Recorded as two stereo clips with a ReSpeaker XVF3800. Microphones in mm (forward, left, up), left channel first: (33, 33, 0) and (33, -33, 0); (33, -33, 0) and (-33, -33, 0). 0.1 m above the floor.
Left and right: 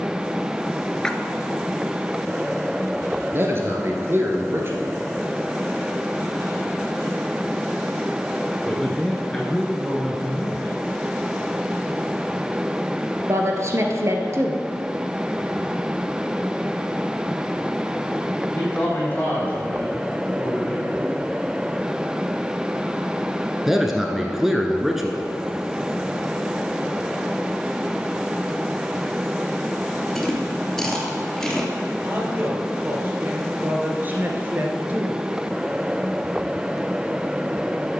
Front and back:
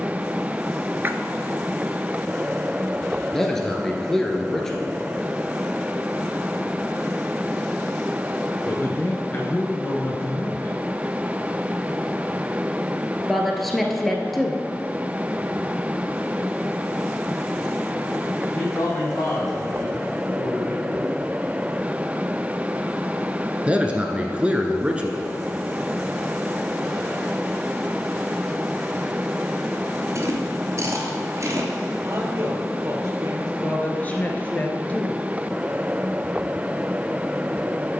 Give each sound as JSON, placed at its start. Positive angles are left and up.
{"t": 1.0, "sound": "a splash", "azimuth_deg": 160, "distance_m": 0.8}
{"t": 3.3, "sound": "a man speaking", "azimuth_deg": -80, "distance_m": 2.0}
{"t": 8.7, "sound": "a man speaking", "azimuth_deg": 15, "distance_m": 1.5}
{"t": 13.3, "sound": "a woman speaking", "azimuth_deg": -85, "distance_m": 1.7}
{"t": 18.5, "sound": "a man speaking", "azimuth_deg": 25, "distance_m": 4.5}
{"t": 23.7, "sound": "a man speaking", "azimuth_deg": -160, "distance_m": 1.2}
{"t": 30.1, "sound": "chewing", "azimuth_deg": 175, "distance_m": 2.5}
{"t": 32.0, "sound": "a man speaking", "azimuth_deg": -140, "distance_m": 2.5}
{"t": 33.6, "sound": "a woman speaking", "azimuth_deg": -50, "distance_m": 1.9}